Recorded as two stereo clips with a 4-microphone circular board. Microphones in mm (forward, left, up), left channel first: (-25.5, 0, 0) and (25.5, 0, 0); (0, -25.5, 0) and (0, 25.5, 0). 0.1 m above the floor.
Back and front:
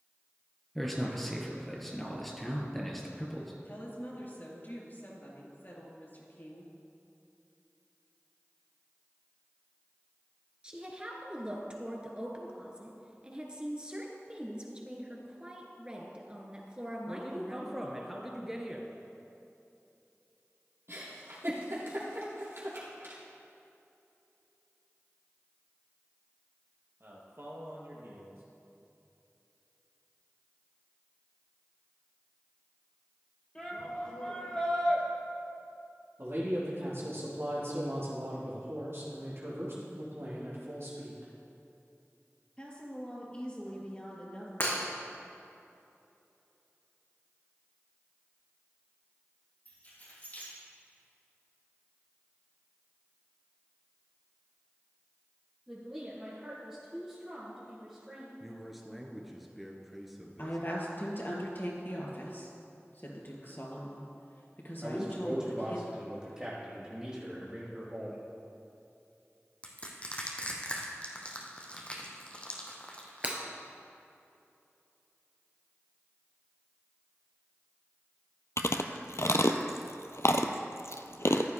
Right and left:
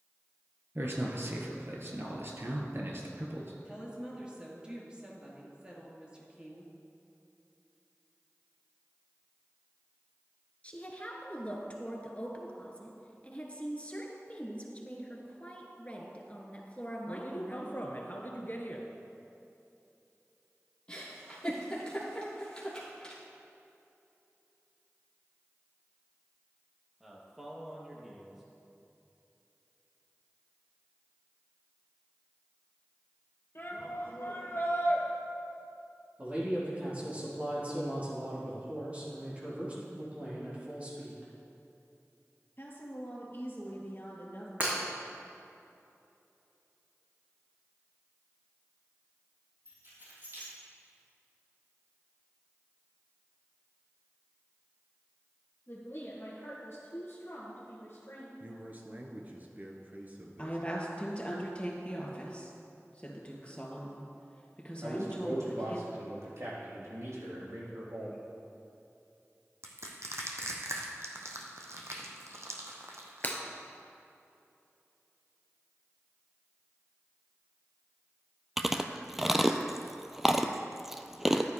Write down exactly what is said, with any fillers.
There is not a safer place in all this town than is the Cripples. Tell his mother so, do, somebody, said old Mister King. She had happened to look toward the open closet and had seen certain things which made her quite ready to own that Flora Where might did be you come running. from and how did you get here? Uh, fall on your knees. A lady of the castle supplied Sir Launcelot with a horse, and they traversed the plain at full speed. Passing along easily beyond another. The glee at my heart was too strong to be restrained. Numerous languages bear trace of this. I have asked him to undertake the office, said the Duke solemnly, because I, I am told that Boston with the captain to meet her and bring her home.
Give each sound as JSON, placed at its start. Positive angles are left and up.
{"t": 0.8, "sound": "a man speaking", "azimuth_deg": 95, "distance_m": 1.7}
{"t": 3.6, "sound": "a woman speaking", "azimuth_deg": 155, "distance_m": 2.5}
{"t": 10.6, "sound": "a woman speaking", "azimuth_deg": -50, "distance_m": 1.3}
{"t": 17.1, "sound": "a man speaking", "azimuth_deg": -80, "distance_m": 1.4}
{"t": 20.9, "sound": "a giggle", "azimuth_deg": -20, "distance_m": 3.0}
{"t": 27.0, "sound": "a man speaking", "azimuth_deg": 10, "distance_m": 2.5}
{"t": 33.5, "sound": "a shout", "azimuth_deg": -110, "distance_m": 2.5}
{"t": 36.2, "sound": "a man speaking", "azimuth_deg": 25, "distance_m": 4.0}
{"t": 42.6, "sound": "a woman speaking", "azimuth_deg": -120, "distance_m": 2.0}
{"t": 44.6, "sound": "breaking glass", "azimuth_deg": 140, "distance_m": 3.0}
{"t": 49.6, "sound": "keys jangling", "azimuth_deg": 125, "distance_m": 3.5}
{"t": 55.7, "sound": "a woman speaking", "azimuth_deg": -75, "distance_m": 1.9}
{"t": 58.4, "sound": "a man speaking", "azimuth_deg": 85, "distance_m": 1.3}
{"t": 60.4, "sound": "a woman speaking", "azimuth_deg": -150, "distance_m": 2.0}
{"t": 64.8, "sound": "a man speaking", "azimuth_deg": 75, "distance_m": 4.0}
{"t": 69.6, "sound": "crushing", "azimuth_deg": 115, "distance_m": 1.4}
{"t": 73.2, "sound": "breaking glass", "azimuth_deg": -50, "distance_m": 1.1}
{"t": 78.6, "sound": "chewing", "azimuth_deg": 175, "distance_m": 0.5}